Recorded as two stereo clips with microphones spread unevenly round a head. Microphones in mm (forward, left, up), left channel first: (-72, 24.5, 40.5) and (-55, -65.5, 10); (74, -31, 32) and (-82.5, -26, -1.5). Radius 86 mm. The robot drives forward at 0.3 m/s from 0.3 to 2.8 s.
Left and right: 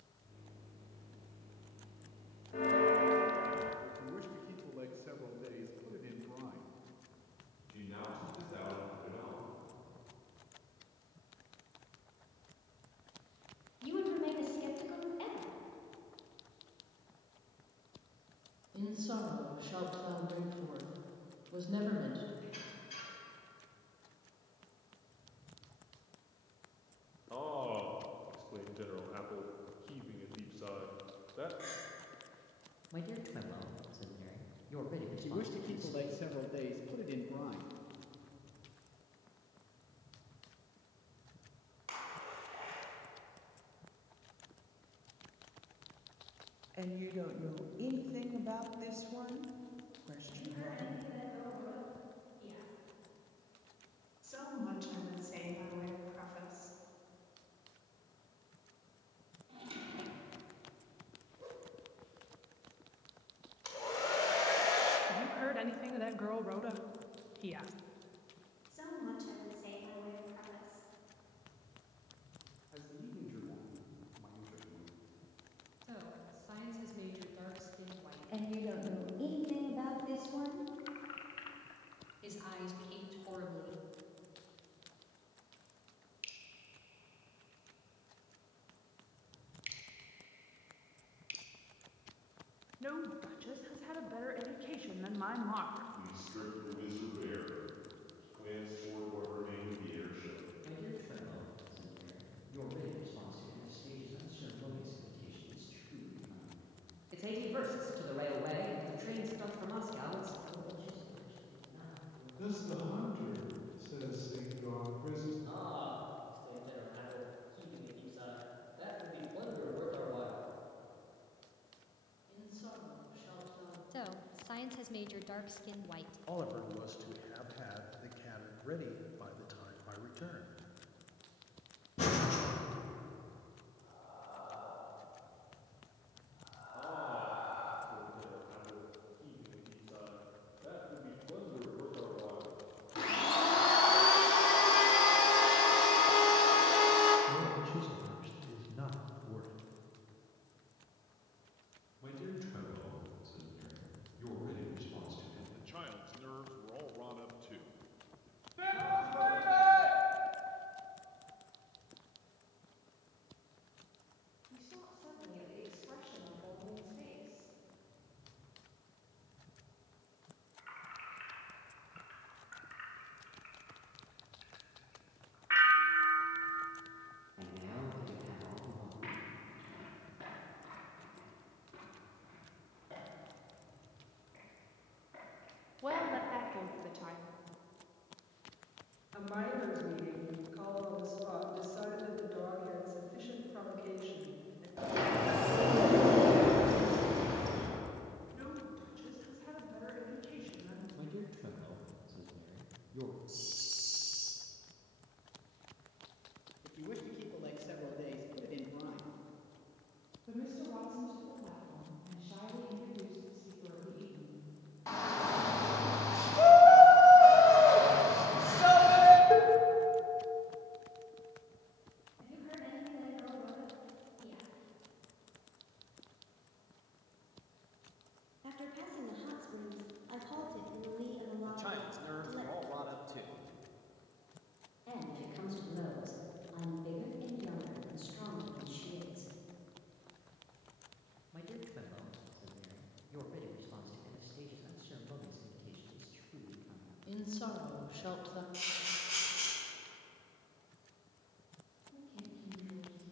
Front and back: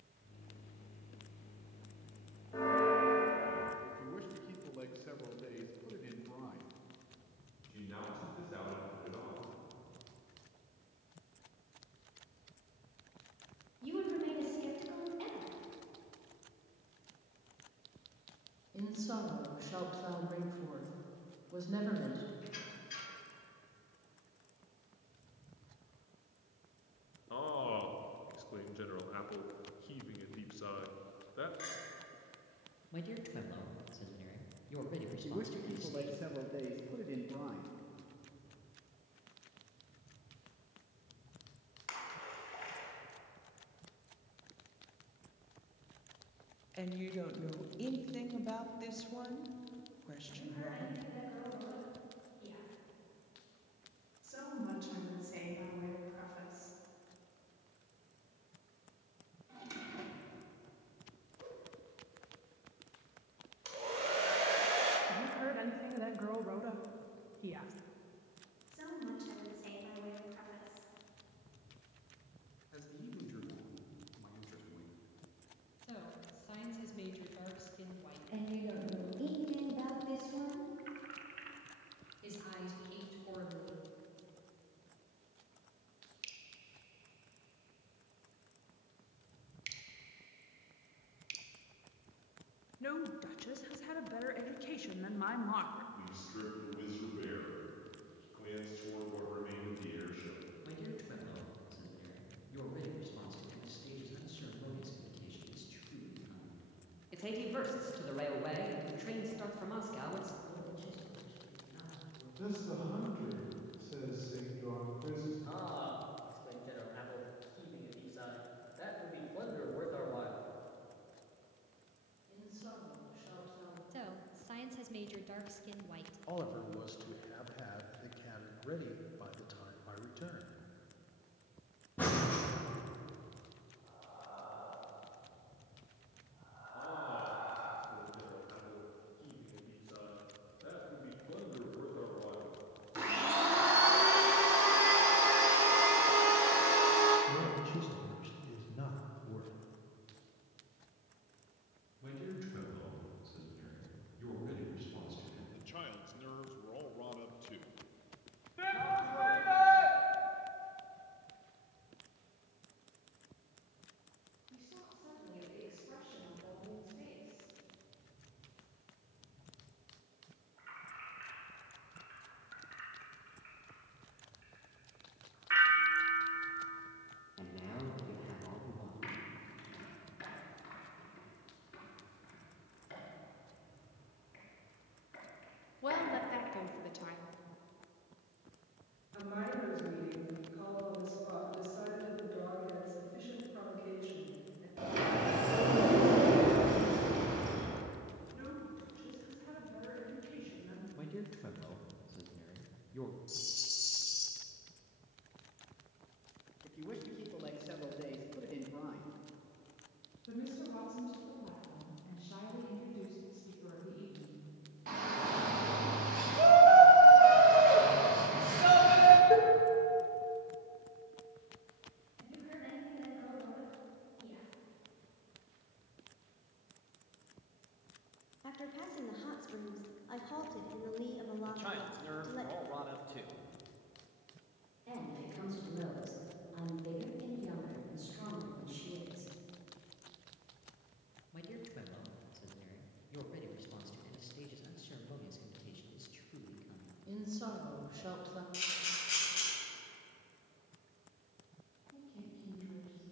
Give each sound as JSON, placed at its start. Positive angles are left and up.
{"t": 2.5, "sound": "a bell", "azimuth_deg": 70, "distance_m": 0.5}
{"t": 3.9, "sound": "a man speaking", "azimuth_deg": -95, "distance_m": 1.0}
{"t": 7.7, "sound": "a man speaking", "azimuth_deg": 85, "distance_m": 3.0}
{"t": 13.8, "sound": "a woman speaking", "azimuth_deg": 135, "distance_m": 1.6}
{"t": 18.7, "sound": "a woman speaking", "azimuth_deg": -115, "distance_m": 1.2}
{"t": 22.4, "sound": "a squeak", "azimuth_deg": 50, "distance_m": 0.8}
{"t": 27.3, "sound": "a man speaking", "azimuth_deg": 0, "distance_m": 0.7}
{"t": 31.6, "sound": "a clink", "azimuth_deg": 25, "distance_m": 1.9}
{"t": 32.9, "sound": "a man speaking", "azimuth_deg": 25, "distance_m": 0.9}
{"t": 35.1, "sound": "a man speaking", "azimuth_deg": 110, "distance_m": 0.5}
{"t": 41.9, "sound": "a splash", "azimuth_deg": -40, "distance_m": 1.9}
{"t": 46.7, "sound": "a woman speaking", "azimuth_deg": -100, "distance_m": 0.9}
{"t": 50.3, "sound": "a woman speaking", "azimuth_deg": 70, "distance_m": 3.5}
{"t": 54.2, "sound": "a woman speaking", "azimuth_deg": -170, "distance_m": 3.5}
{"t": 59.5, "sound": "a drawer", "azimuth_deg": -110, "distance_m": 1.2}
{"t": 61.4, "sound": "a whoosh", "azimuth_deg": -140, "distance_m": 1.5}
{"t": 63.6, "sound": "a hair dryer", "azimuth_deg": 120, "distance_m": 0.9}
{"t": 65.1, "sound": "a woman speaking", "azimuth_deg": -145, "distance_m": 0.7}
{"t": 68.7, "sound": "a woman speaking", "azimuth_deg": 155, "distance_m": 3.5}
{"t": 72.7, "sound": "a man speaking", "azimuth_deg": 20, "distance_m": 1.1}
{"t": 75.8, "sound": "a woman speaking", "azimuth_deg": -60, "distance_m": 1.2}
{"t": 78.3, "sound": "a woman speaking", "azimuth_deg": -155, "distance_m": 1.1}
{"t": 80.8, "sound": "keys jangling", "azimuth_deg": 130, "distance_m": 0.6}
{"t": 82.2, "sound": "a woman speaking", "azimuth_deg": -165, "distance_m": 2.5}
{"t": 86.2, "sound": "dripping", "azimuth_deg": -160, "distance_m": 0.6}
{"t": 92.8, "sound": "a woman speaking", "azimuth_deg": -20, "distance_m": 0.6}
{"t": 96.0, "sound": "a man speaking", "azimuth_deg": -5, "distance_m": 3.0}
{"t": 100.6, "sound": "a man speaking", "azimuth_deg": 20, "distance_m": 1.8}
{"t": 107.1, "sound": "a man speaking", "azimuth_deg": -105, "distance_m": 1.3}
{"t": 110.4, "sound": "a man speaking", "azimuth_deg": -15, "distance_m": 2.5}
{"t": 112.4, "sound": "a man speaking", "azimuth_deg": 100, "distance_m": 2.5}
{"t": 115.5, "sound": "a man speaking", "azimuth_deg": -80, "distance_m": 1.7}
{"t": 122.3, "sound": "a woman speaking", "azimuth_deg": 135, "distance_m": 2.5}
{"t": 123.9, "sound": "a woman speaking", "azimuth_deg": 150, "distance_m": 0.5}
{"t": 126.3, "sound": "a man speaking", "azimuth_deg": 50, "distance_m": 0.6}
{"t": 132.0, "sound": "breathing", "azimuth_deg": 80, "distance_m": 1.2}
{"t": 133.8, "sound": "breathing", "azimuth_deg": 95, "distance_m": 1.8}
{"t": 136.7, "sound": "a man speaking", "azimuth_deg": 20, "distance_m": 1.3}
{"t": 142.9, "sound": "a blender", "azimuth_deg": 95, "distance_m": 1.0}
{"t": 147.3, "sound": "a man speaking", "azimuth_deg": -20, "distance_m": 0.7}
{"t": 152.0, "sound": "a man speaking", "azimuth_deg": 155, "distance_m": 2.5}
{"t": 155.5, "sound": "a man speaking", "azimuth_deg": -30, "distance_m": 0.5}
{"t": 158.6, "sound": "a shout", "azimuth_deg": -85, "distance_m": 1.0}
{"t": 164.5, "sound": "a woman speaking", "azimuth_deg": -165, "distance_m": 1.8}
{"t": 170.6, "sound": "keys jangling", "azimuth_deg": -170, "distance_m": 2.5}
{"t": 175.5, "sound": "a bell", "azimuth_deg": -120, "distance_m": 0.6}
{"t": 177.4, "sound": "a man speaking", "azimuth_deg": -65, "distance_m": 1.3}
{"t": 179.0, "sound": "typing on a keyboard", "azimuth_deg": 0, "distance_m": 3.0}
{"t": 185.8, "sound": "a woman speaking", "azimuth_deg": -20, "distance_m": 0.8}
{"t": 189.1, "sound": "a woman speaking", "azimuth_deg": -170, "distance_m": 3.0}
{"t": 194.8, "sound": "a sliding door", "azimuth_deg": -140, "distance_m": 2.5}
{"t": 198.3, "sound": "a woman speaking", "azimuth_deg": -160, "distance_m": 2.0}
{"t": 200.9, "sound": "a man speaking", "azimuth_deg": -90, "distance_m": 0.7}
{"t": 203.3, "sound": "a rattle", "azimuth_deg": -20, "distance_m": 1.2}
{"t": 206.6, "sound": "a man speaking", "azimuth_deg": 85, "distance_m": 1.0}
{"t": 210.3, "sound": "a woman speaking", "azimuth_deg": 10, "distance_m": 1.2}
{"t": 214.9, "sound": "a shout", "azimuth_deg": 165, "distance_m": 1.6}
{"t": 219.3, "sound": "dishes clattering", "azimuth_deg": 140, "distance_m": 1.1}
{"t": 222.2, "sound": "a woman speaking", "azimuth_deg": 155, "distance_m": 2.5}
{"t": 228.4, "sound": "a woman speaking", "azimuth_deg": -70, "distance_m": 1.2}
{"t": 231.5, "sound": "a man speaking", "azimuth_deg": -115, "distance_m": 1.0}
{"t": 234.9, "sound": "a woman speaking", "azimuth_deg": 125, "distance_m": 2.5}
{"t": 241.3, "sound": "a man speaking", "azimuth_deg": -35, "distance_m": 1.0}
{"t": 247.1, "sound": "a woman speaking", "azimuth_deg": 130, "distance_m": 1.1}
{"t": 248.5, "sound": "a camera shutter", "azimuth_deg": 25, "distance_m": 3.5}
{"t": 251.9, "sound": "a woman speaking", "azimuth_deg": 60, "distance_m": 2.5}